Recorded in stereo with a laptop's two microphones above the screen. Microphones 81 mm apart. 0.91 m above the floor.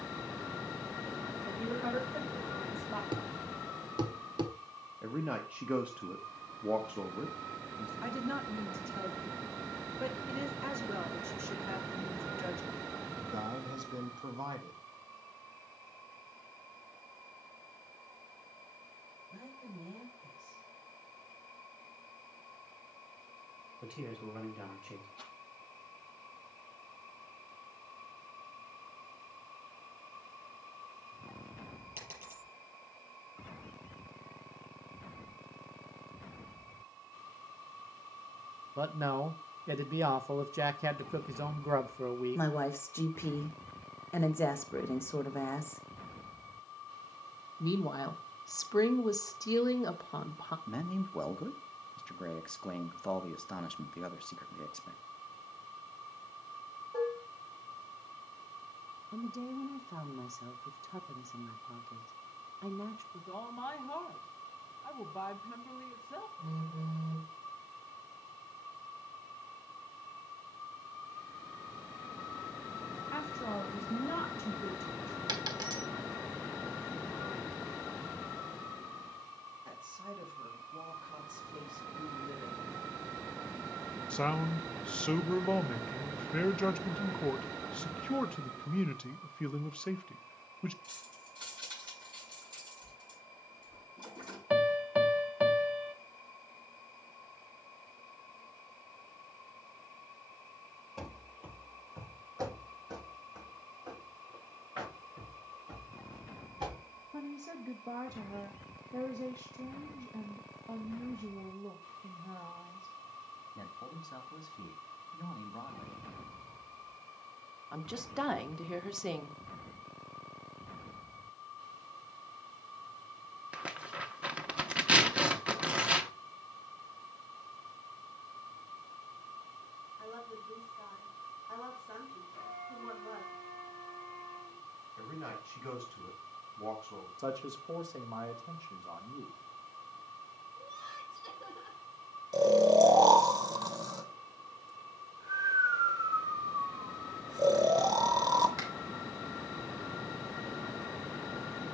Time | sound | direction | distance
1.4 | a woman speaking | 65° right (ahead or behind) | 4 m
3.1 | a thud | 75° right (ahead or behind) | 0.6 m
5.0 | a man speaking | 15° right (ahead or behind) | 0.8 m
8.0 | a woman speaking | 35° right (ahead or behind) | 1.6 m
13.2 | a man speaking | 60° right (ahead or behind) | 0.8 m
19.3 | a woman speaking | 45° right (ahead or behind) | 5 m
23.8 | a man speaking | 15° right (ahead or behind) | 1.3 m
25.2 | a rattle | 70° right (ahead or behind) | 5.5 m
32.0 | a dropped coin | 30° right (ahead or behind) | 5 m
38.8 | a man speaking | 35° right (ahead or behind) | 0.5 m
42.4 | a woman speaking | 30° left (ahead or behind) | 0.6 m
47.6 | a woman speaking | 50° left (ahead or behind) | 0.5 m
50.7 | a man speaking | 10° left (ahead or behind) | 0.7 m
56.9 | dishes clattering | 55° right (ahead or behind) | 3 m
59.1 | a woman speaking | 40° right (ahead or behind) | 0.8 m
63.1 | a woman speaking | 20° left (ahead or behind) | 0.7 m
66.4 | a phone buzzing | 45° right (ahead or behind) | 4.5 m
73.1 | a woman speaking | 35° left (ahead or behind) | 1.0 m
75.3 | a dropped coin | 60° right (ahead or behind) | 1.3 m
79.7 | a woman speaking | 65° right (ahead or behind) | 1.9 m
84.1 | a man speaking | 15° left (ahead or behind) | 0.5 m
90.8 | keys jangling | 75° right (ahead or behind) | 5 m
94.5 | a piano | 15° right (ahead or behind) | 0.7 m
101.0 | running footsteps | centre (ahead or behind) | 0.9 m
107.1 | a woman speaking | 50° right (ahead or behind) | 1.0 m
113.5 | a man speaking | 60° left (ahead or behind) | 1.0 m
117.7 | a woman speaking | 10° right (ahead or behind) | 0.9 m
123.5 | tearing paper | 15° right (ahead or behind) | 0.7 m
130.0 | a woman speaking | 50° right (ahead or behind) | 5.5 m
132.3 | a flute | 70° right (ahead or behind) | 3.5 m
134.9 | a man speaking | 45° right (ahead or behind) | 6 m
137.2 | a man speaking | 50° right (ahead or behind) | 1.3 m
140.6 | laughter | 70° right (ahead or behind) | 5 m
142.3 | snoring | 55° right (ahead or behind) | 0.8 m
148.6 | a finger snap | 45° right (ahead or behind) | 2 m